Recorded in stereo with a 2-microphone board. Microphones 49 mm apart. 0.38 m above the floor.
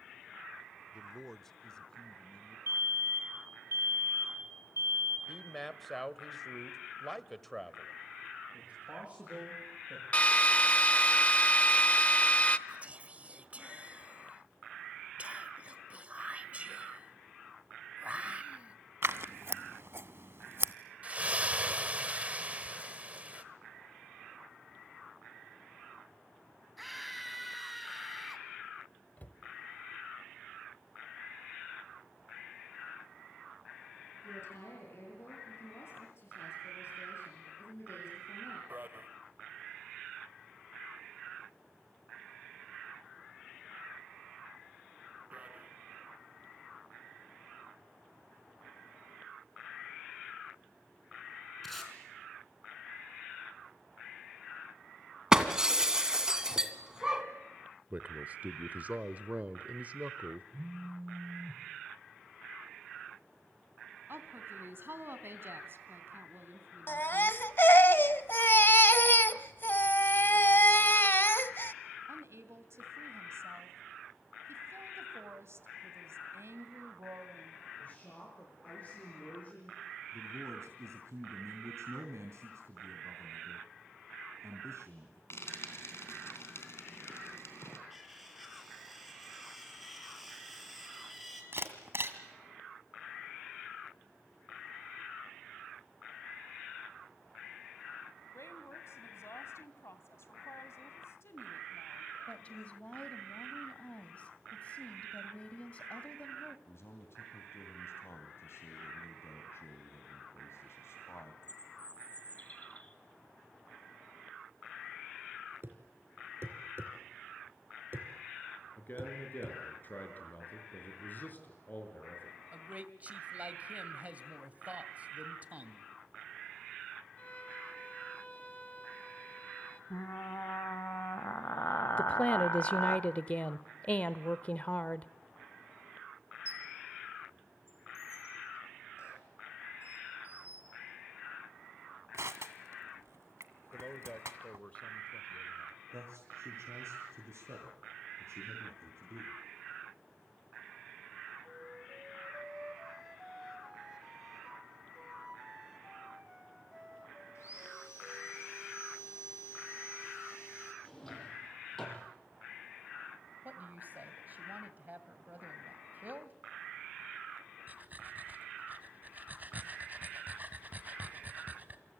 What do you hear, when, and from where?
0.9 s a man speaking: 20° right (ahead or behind), 0.8 m; by 2.6 s 25° left (ahead or behind), 2.5 m
2.7 s a fire alarm: 65° right (ahead or behind), 5.5 m
5.3 s a man speaking: 5° left (ahead or behind), 1.5 m
8.5 s a man speaking: 20° right (ahead or behind), 9 m
10.1 s a drill: 25° left (ahead or behind), 0.9 m
12.7 s whispering: 30° right (ahead or behind), 1.1 m
19.0 s scissors: 55° right (ahead or behind), 0.6 m
21.0 s a splash: 30° right (ahead or behind), 1.5 m
26.8 s a scream: centre (ahead or behind), 2.5 m
29.2 s a cupboard door: 40° left (ahead or behind), 1.3 m
34.2 s a woman speaking: 60° left (ahead or behind), 8.5 m
38.7 s a man speaking: 45° right (ahead or behind), 1.8 m
45.3 s a man speaking: 30° right (ahead or behind), 4 m
51.6 s tape being pulled: 5° left (ahead or behind), 5.5 m
55.3 s breaking glass: 15° right (ahead or behind), 1.9 m
57.9 s a man speaking: 35° right (ahead or behind), 0.9 m
60.5 s a phone buzzing: 45° right (ahead or behind), 2.5 m
64.1 s a woman speaking: 50° right (ahead or behind), 2.5 m
66.9 s a baby crying: 50° left (ahead or behind), 0.6 m
72.1 s a woman speaking: 65° right (ahead or behind), 2.5 m
77.8 s a woman speaking: 30° left (ahead or behind), 9.5 m
80.1 s a man speaking: 70° right (ahead or behind), 3.5 m
85.3 s frying: 60° left (ahead or behind), 3.5 m
87.9 s cutlery clinking: centre (ahead or behind), 5 m
91.5 s a camera shutter: 55° right (ahead or behind), 2.5 m
98.3 s a woman speaking: 60° left (ahead or behind), 2.5 m
102.3 s a woman speaking: 25° left (ahead or behind), 2.5 m
106.7 s a man speaking: 60° left (ahead or behind), 2.5 m
111.4 s a bird: 30° left (ahead or behind), 1.6 m
115.6 s a thud: 50° right (ahead or behind), 3 m
118.8 s a man speaking: 40° left (ahead or behind), 5.5 m
122.5 s a man speaking: 30° right (ahead or behind), 2 m
127.2 s a violin: 30° left (ahead or behind), 2.5 m
129.9 s frying: 55° left (ahead or behind), 1.5 m
132.0 s a woman speaking: 30° left (ahead or behind), 0.9 m
136.4 s a squeak: 60° left (ahead or behind), 6.5 m
142.1 s crushing: 70° right (ahead or behind), 1.3 m
143.7 s a man speaking: 25° left (ahead or behind), 1.8 m
145.9 s a man speaking: 65° right (ahead or behind), 5.5 m
151.4 s a flute: 10° right (ahead or behind), 3.5 m
157.3 s sawing: 70° left (ahead or behind), 6.5 m
160.8 s a drawer: 15° left (ahead or behind), 9 m
163.4 s a woman speaking: 40° right (ahead or behind), 2.5 m
167.7 s breathing: 35° right (ahead or behind), 1.3 m